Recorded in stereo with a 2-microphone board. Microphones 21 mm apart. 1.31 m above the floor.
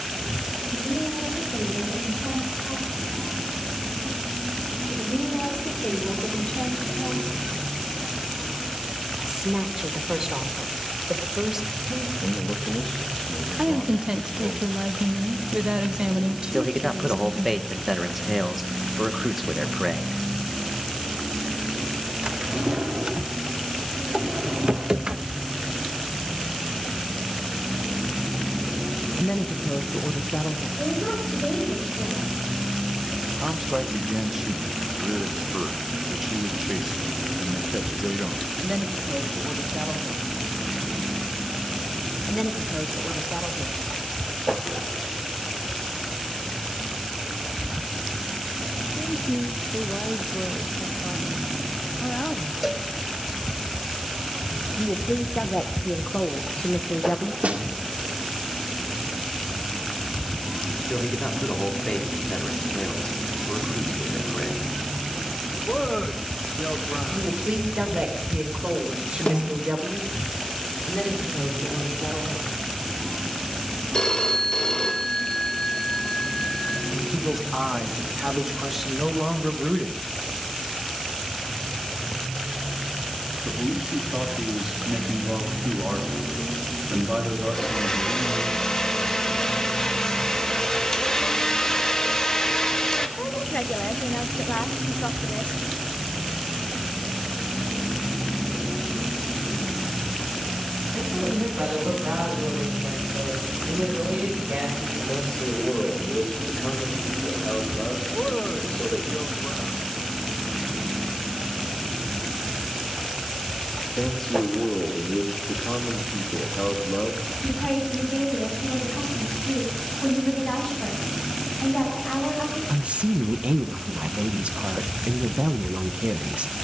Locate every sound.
0.6 s a woman speaking: 60° left (ahead or behind), 6.5 m
4.9 s a woman speaking: 45° left (ahead or behind), 5 m
9.2 s a woman speaking: 20° right (ahead or behind), 2.5 m
12.2 s a man speaking: 30° left (ahead or behind), 1.5 m
13.6 s a woman speaking: 30° right (ahead or behind), 1.1 m
16.5 s a man speaking: 10° right (ahead or behind), 1.3 m
22.2 s a drawer: 35° right (ahead or behind), 0.6 m
29.2 s a woman speaking: 50° left (ahead or behind), 1.0 m
30.8 s a woman speaking: 45° left (ahead or behind), 7 m
33.4 s a man speaking: 15° right (ahead or behind), 1.3 m
38.6 s a woman speaking: 20° right (ahead or behind), 1.9 m
42.3 s a woman speaking: 5° right (ahead or behind), 1.9 m
49.0 s a woman speaking: 50° left (ahead or behind), 0.7 m
52.6 s a cowbell: 10° right (ahead or behind), 1.0 m
54.8 s a woman speaking: 50° left (ahead or behind), 1.3 m
57.4 s a snare drum: 75° right (ahead or behind), 1.9 m
60.9 s a man speaking: 35° left (ahead or behind), 2.5 m
65.7 s a man speaking: 25° left (ahead or behind), 1.8 m
67.1 s a woman speaking: 50° right (ahead or behind), 5 m
69.3 s a snare drum: 85° left, 3.5 m
70.8 s a woman speaking: 35° left (ahead or behind), 4.5 m
73.9 s a phone ringing: 35° left (ahead or behind), 3 m
76.9 s a man speaking: 10° right (ahead or behind), 1.8 m
83.5 s a man speaking: 25° right (ahead or behind), 2.5 m
87.5 s a blender: 25° left (ahead or behind), 2.0 m
93.2 s a woman speaking: 55° left (ahead or behind), 1.1 m
100.9 s a man speaking: 70° right (ahead or behind), 7 m
105.1 s a man speaking: 45° left (ahead or behind), 7 m
108.1 s a man speaking: 60° left (ahead or behind), 1.4 m
114.0 s a man speaking: 20° left (ahead or behind), 2.5 m
117.4 s a woman speaking: 25° left (ahead or behind), 9 m
122.7 s a woman speaking: 60° right (ahead or behind), 0.8 m